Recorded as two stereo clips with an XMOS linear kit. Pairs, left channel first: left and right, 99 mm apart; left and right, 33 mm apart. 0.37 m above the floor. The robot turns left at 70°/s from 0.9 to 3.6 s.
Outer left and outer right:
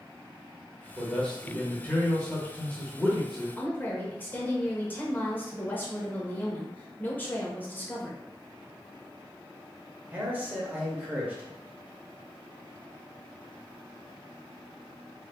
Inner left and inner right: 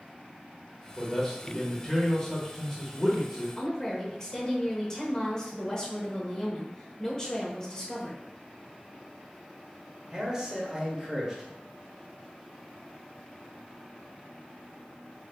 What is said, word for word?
For thus even material substances would exist. On the prairie, extending nearly ten miles to the westward of the Leona, no trail was discovered. Harris said I encouraged him.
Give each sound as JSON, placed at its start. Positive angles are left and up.
{"t": 1.0, "sound": "a man speaking", "side_deg": 10, "distance_m": 1.2}
{"t": 3.6, "sound": "a woman speaking", "side_deg": 20, "distance_m": 1.0}
{"t": 10.1, "sound": "a man speaking", "side_deg": -20, "distance_m": 1.2}